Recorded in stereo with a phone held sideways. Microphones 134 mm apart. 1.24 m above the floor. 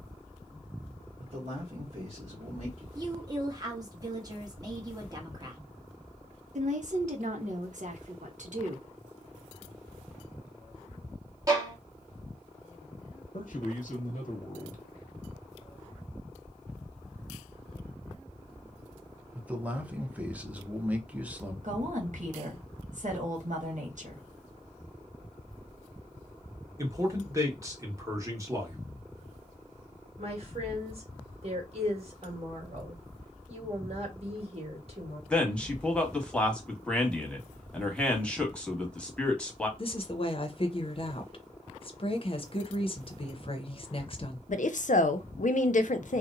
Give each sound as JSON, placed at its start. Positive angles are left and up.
{"t": 1.2, "sound": "a man speaking", "side_deg": -50, "distance_m": 1.1}
{"t": 3.0, "sound": "a woman speaking", "side_deg": -30, "distance_m": 1.1}
{"t": 6.5, "sound": "a woman speaking", "side_deg": -65, "distance_m": 0.8}
{"t": 11.5, "sound": "a violin", "side_deg": -25, "distance_m": 1.1}
{"t": 13.3, "sound": "a man speaking", "side_deg": 65, "distance_m": 0.9}
{"t": 19.4, "sound": "a man speaking", "side_deg": -10, "distance_m": 0.7}
{"t": 21.6, "sound": "a woman speaking", "side_deg": -65, "distance_m": 1.3}
{"t": 26.8, "sound": "a man speaking", "side_deg": -25, "distance_m": 1.2}
{"t": 30.2, "sound": "a woman speaking", "side_deg": -50, "distance_m": 1.4}
{"t": 35.3, "sound": "a man speaking", "side_deg": 10, "distance_m": 1.0}
{"t": 39.8, "sound": "a woman speaking", "side_deg": 45, "distance_m": 0.7}
{"t": 44.5, "sound": "a woman speaking", "side_deg": 70, "distance_m": 0.5}